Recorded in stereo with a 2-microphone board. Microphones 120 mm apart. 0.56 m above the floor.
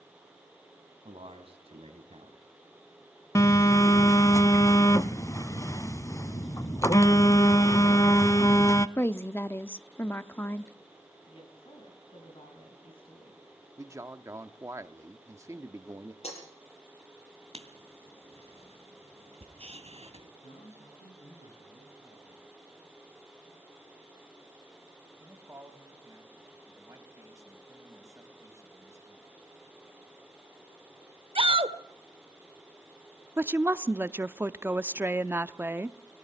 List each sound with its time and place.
1.1 s a man speaking: 60° right (ahead or behind), 4 m
3.4 s a phone buzzing: 30° left (ahead or behind), 0.5 m
9.0 s a woman speaking: 20° left (ahead or behind), 0.7 m
11.3 s a woman speaking: 50° left (ahead or behind), 4 m
13.8 s a man speaking: 25° right (ahead or behind), 0.9 m
16.2 s breaking glass: 65° left (ahead or behind), 7.5 m
17.5 s writing: 60° right (ahead or behind), 2.5 m
20.4 s a man speaking: 85° left, 6.5 m
25.2 s a man speaking: 25° right (ahead or behind), 4.5 m
31.4 s a shout: 55° right (ahead or behind), 1.8 m
33.4 s a woman speaking: 20° right (ahead or behind), 0.6 m